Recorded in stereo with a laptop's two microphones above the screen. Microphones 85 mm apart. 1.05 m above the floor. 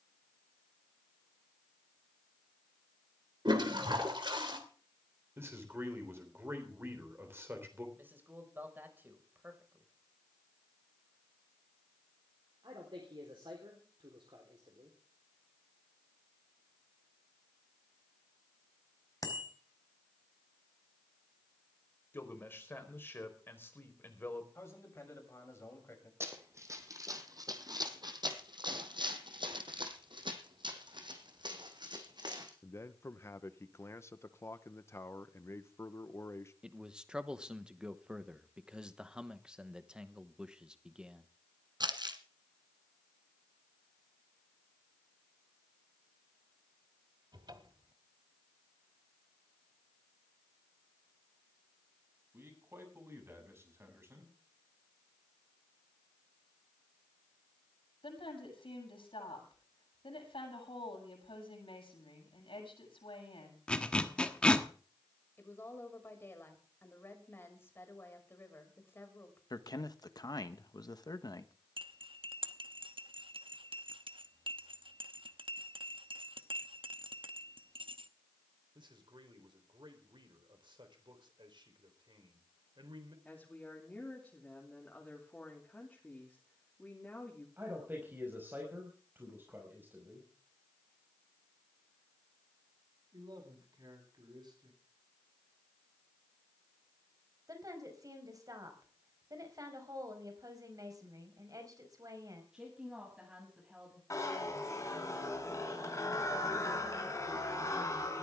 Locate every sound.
3.5 s a toilet flushing: 65° right (ahead or behind), 3 m
5.4 s a man speaking: 30° right (ahead or behind), 3.5 m
8.0 s a man speaking: 25° right (ahead or behind), 5.5 m
12.6 s a man speaking: 65° right (ahead or behind), 4 m
19.2 s a bicycle bell: 40° left (ahead or behind), 4 m
22.1 s a man speaking: 25° left (ahead or behind), 4.5 m
24.6 s a man speaking: 30° left (ahead or behind), 7.5 m
26.2 s running footsteps: 30° right (ahead or behind), 2.5 m; by 32.5 s 55° right (ahead or behind), 4 m
32.6 s a man speaking: 30° left (ahead or behind), 0.9 m
36.6 s a man speaking: 10° right (ahead or behind), 0.9 m
41.8 s crumpling: 60° right (ahead or behind), 1.8 m
47.3 s a cupboard door: 55° right (ahead or behind), 2 m
52.3 s a man speaking: 30° right (ahead or behind), 6.5 m
58.0 s a woman speaking: 85° left, 9 m
63.7 s a zipper: 10° left (ahead or behind), 1.1 m
65.4 s a woman speaking: 25° left (ahead or behind), 6 m
69.5 s a man speaking: 50° left (ahead or behind), 1.1 m
71.8 s cutlery clinking: 85° right, 1.0 m
78.8 s a man speaking: 65° right (ahead or behind), 4 m
83.2 s a woman speaking: 15° left (ahead or behind), 2.5 m
87.6 s a man speaking: 25° right (ahead or behind), 5 m
93.1 s a man speaking: 55° right (ahead or behind), 9 m
97.5 s a woman speaking: 45° right (ahead or behind), 5 m
102.5 s a woman speaking: 10° right (ahead or behind), 7.5 m
104.1 s a zipper: 35° left (ahead or behind), 5 m